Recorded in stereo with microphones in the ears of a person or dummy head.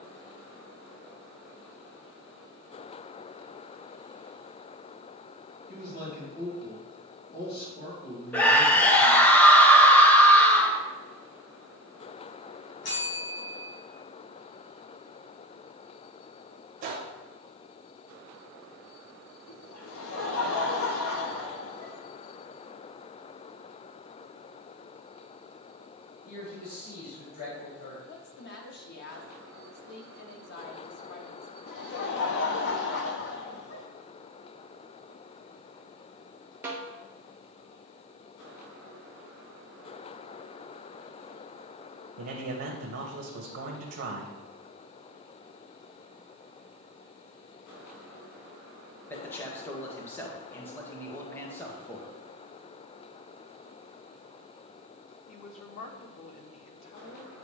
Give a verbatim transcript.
He was like an opal, all sparkled in the light. Here he was seized with dreadful hurt. What's the matter, she asked. Sleep and anxiety describing his In any event, the Nautilus was going to try. Bet the chap stole it himself, hence letting the old man suffer for it. He was remarkable in the entire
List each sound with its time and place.
5.7 s a man speaking: 60° left (ahead or behind), 3 m
8.3 s a scream: 15° left (ahead or behind), 1.0 m
12.8 s a bell: 55° left (ahead or behind), 3 m
16.8 s a gunshot: 50° right (ahead or behind), 0.8 m
19.5 s laughter: 85° left, 1.2 m
26.3 s a man speaking: 45° left (ahead or behind), 1.9 m
28.1 s a woman speaking: 50° left (ahead or behind), 0.9 m
31.7 s laughter: 60° left (ahead or behind), 0.8 m
36.6 s a snare drum: 5° right (ahead or behind), 1.1 m
42.2 s a man speaking: 60° right (ahead or behind), 0.8 m
49.1 s a man speaking: 20° left (ahead or behind), 1.3 m
55.3 s a woman speaking: 35° left (ahead or behind), 0.9 m